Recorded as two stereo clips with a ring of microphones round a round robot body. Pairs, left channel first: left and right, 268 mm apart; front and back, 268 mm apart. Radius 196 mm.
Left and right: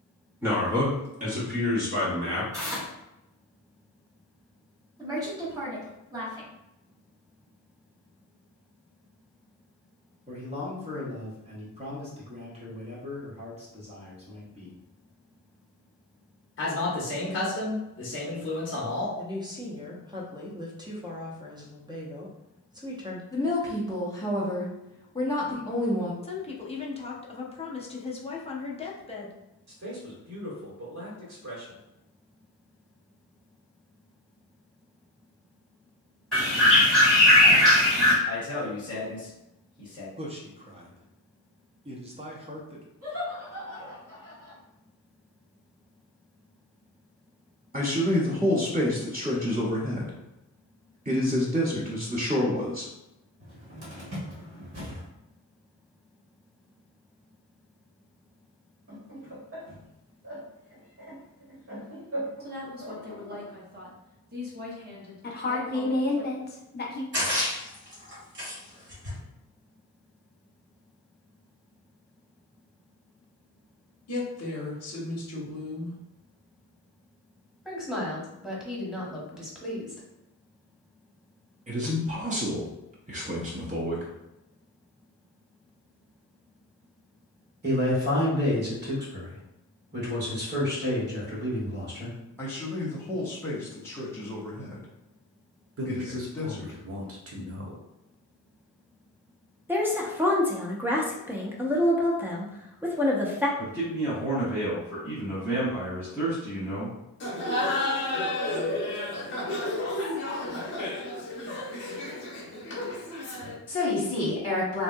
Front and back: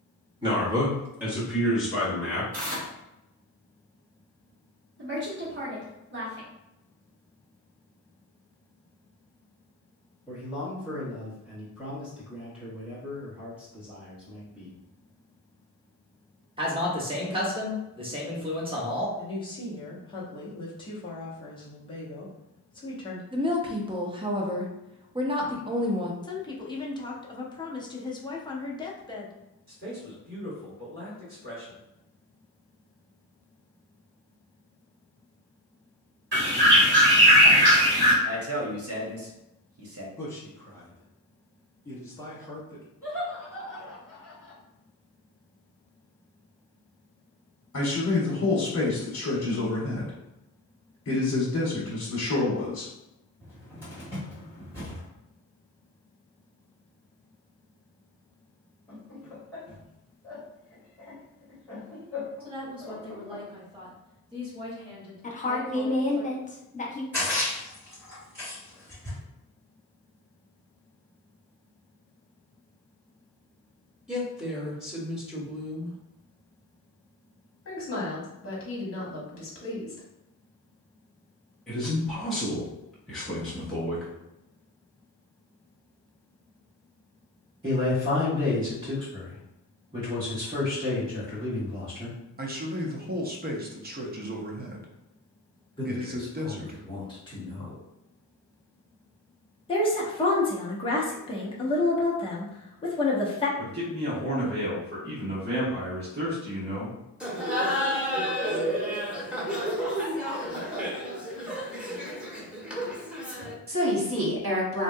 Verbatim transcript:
Narva, as appears by the map. The merchant departed, laughing. For he longed for her love, and he promised to grant her whatever her heart's desires might be. Has not the same custom, the same influence on all? The new senior, Huntley, lived too far off for his lumbago, so he turned. The mill people, however, were not the only ones. Some people even talked of a promise to his wife on her deathbed. His face was beautiful, but lacked expression. I tell you, Sedens, he said. But she cried. It is thy heart that... I surveyed the whole space that stretches overhead. It is as desert as the shore was. So that was what they were like, I thought. These white-handed... At heart we may admit that he... Get there, said Mister Bloom. Frank smiled, but he did not look displeased. It is impossible, exclaimed Smith-Olwick. He lay five days at Tewkesbury, which was his first stage after leaving Gloucester. I surveyed the whole space that stretches overhead. It is as desert. Want to know. There sat Phronsie on a grassy bank a little above them, with one of the fat... But give me a horn of ale, for even a vampire is thirsty, you know. So you see, Eric Blau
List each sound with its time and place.
0.4 s a man speaking: 155° right, 1.1 m; by 2.4 s 85° right, 1.5 m
2.5 s tearing paper: 160° right, 0.8 m
5.0 s a woman speaking: 160° right, 1.1 m
10.3 s a man speaking: 100° right, 1.1 m
16.6 s a man speaking: 115° left, 1.0 m
19.2 s a woman speaking: 40° right, 0.8 m
23.3 s a woman speaking: 145° left, 0.6 m
26.2 s a woman speaking: 55° left, 0.6 m
29.7 s a man speaking: 125° right, 1.5 m
36.3 s a bird: straight behind, 1.6 m
38.2 s a man speaking: 165° left, 1.0 m
40.2 s a man speaking: 65° right, 0.6 m
43.0 s laughter: 100° right, 1.7 m
47.7 s a man speaking: 30° right, 1.1 m
53.4 s a cupboard door: 100° right, 1.3 m
58.9 s laughter: 85° right, 1.3 m
62.4 s a woman speaking: 120° right, 0.8 m
65.2 s a woman speaking: 55° left, 1.0 m
67.1 s a splash: 100° right, 1.5 m
74.1 s a woman speaking: 90° left, 1.0 m
77.7 s a woman speaking: straight ahead, 1.3 m
81.7 s a man speaking: 90° right, 0.7 m
87.6 s a man speaking: 115° right, 1.4 m
92.4 s a man speaking: 165° left, 0.6 m
95.8 s a man speaking: 70° right, 0.9 m
99.7 s a woman speaking: 20° right, 0.7 m
103.6 s a man speaking: 170° right, 1.2 m
107.2 s laughter: 95° left, 1.1 m
113.7 s a woman speaking: 160° left, 1.2 m